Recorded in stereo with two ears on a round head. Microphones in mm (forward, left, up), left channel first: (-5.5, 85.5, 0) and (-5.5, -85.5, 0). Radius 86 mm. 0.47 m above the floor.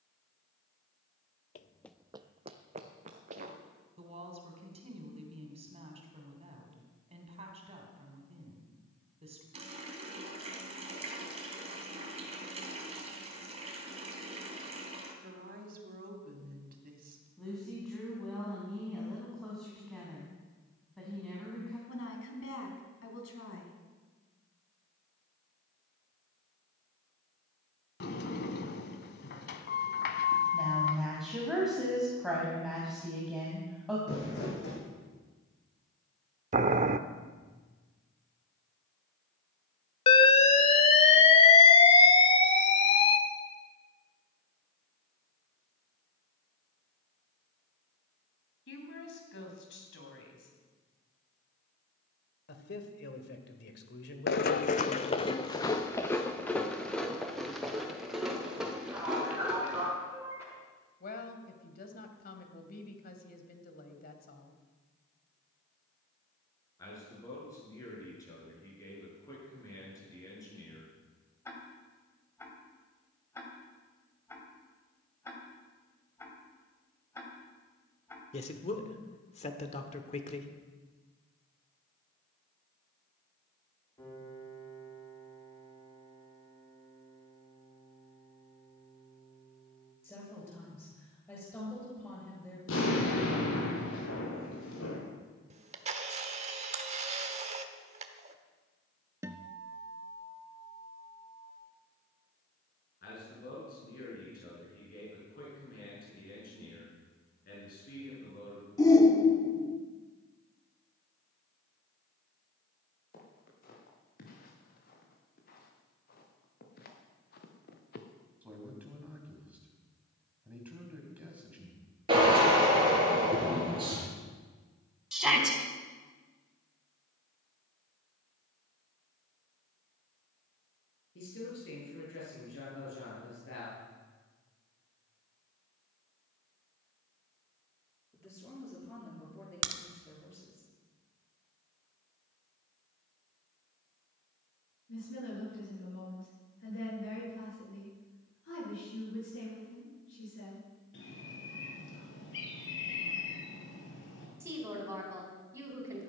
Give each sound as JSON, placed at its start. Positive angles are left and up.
{"t": 1.6, "sound": "running footsteps", "side_deg": 45, "distance_m": 0.6}
{"t": 4.0, "sound": "a woman speaking", "side_deg": -35, "distance_m": 3.0}
{"t": 9.5, "sound": "a running tap", "side_deg": -35, "distance_m": 3.0}
{"t": 15.2, "sound": "a woman speaking", "side_deg": -50, "distance_m": 2.5}
{"t": 17.4, "sound": "a woman speaking", "side_deg": 5, "distance_m": 3.5}
{"t": 21.9, "sound": "a woman speaking", "side_deg": 75, "distance_m": 4.0}
{"t": 28.0, "sound": "a sliding door", "side_deg": 60, "distance_m": 1.1}
{"t": 30.5, "sound": "a woman speaking", "side_deg": 0, "distance_m": 3.0}
{"t": 34.1, "sound": "crumpling", "side_deg": 55, "distance_m": 6.5}
{"t": 36.5, "sound": "boiling", "side_deg": -40, "distance_m": 0.7}
{"t": 40.1, "sound": "an alarm", "side_deg": 30, "distance_m": 1.4}
{"t": 48.7, "sound": "a woman speaking", "side_deg": 70, "distance_m": 4.0}
{"t": 52.5, "sound": "a man speaking", "side_deg": 60, "distance_m": 2.0}
{"t": 54.3, "sound": "running footsteps", "side_deg": 55, "distance_m": 1.1}
{"t": 58.9, "sound": "a man speaking", "side_deg": -15, "distance_m": 5.5}
{"t": 61.0, "sound": "a woman speaking", "side_deg": 50, "distance_m": 2.0}
{"t": 66.8, "sound": "a man speaking", "side_deg": 20, "distance_m": 7.5}
{"t": 71.5, "sound": "ticking", "side_deg": 15, "distance_m": 2.5}
{"t": 78.3, "sound": "a man speaking", "side_deg": 35, "distance_m": 1.6}
{"t": 84.0, "sound": "a piano", "side_deg": 20, "distance_m": 8.5}
{"t": 90.0, "sound": "a woman speaking", "side_deg": 10, "distance_m": 8.5}
{"t": 92.7, "sound": "an explosion", "side_deg": 80, "distance_m": 5.5}
{"t": 95.5, "sound": "a camera shutter", "side_deg": -35, "distance_m": 1.2}
{"t": 99.2, "sound": "a guitar", "side_deg": -15, "distance_m": 0.9}
{"t": 103.0, "sound": "a man speaking", "side_deg": 50, "distance_m": 6.0}
{"t": 108.8, "sound": "a shout", "side_deg": 20, "distance_m": 0.9}
{"t": 113.1, "sound": "footsteps", "side_deg": 50, "distance_m": 6.0}
{"t": 118.4, "sound": "a man speaking", "side_deg": -10, "distance_m": 4.0}
{"t": 122.1, "sound": "a drill", "side_deg": -25, "distance_m": 5.5}
{"t": 125.1, "sound": "a shout", "side_deg": -5, "distance_m": 4.0}
{"t": 131.2, "sound": "a man speaking", "side_deg": 70, "distance_m": 7.5}
{"t": 138.1, "sound": "a woman speaking", "side_deg": 15, "distance_m": 7.5}
{"t": 139.6, "sound": "a crack", "side_deg": -70, "distance_m": 0.9}
{"t": 144.9, "sound": "a woman speaking", "side_deg": 75, "distance_m": 9.0}
{"t": 150.9, "sound": "a bird", "side_deg": 65, "distance_m": 4.5}
{"t": 154.4, "sound": "a woman speaking", "side_deg": -15, "distance_m": 4.0}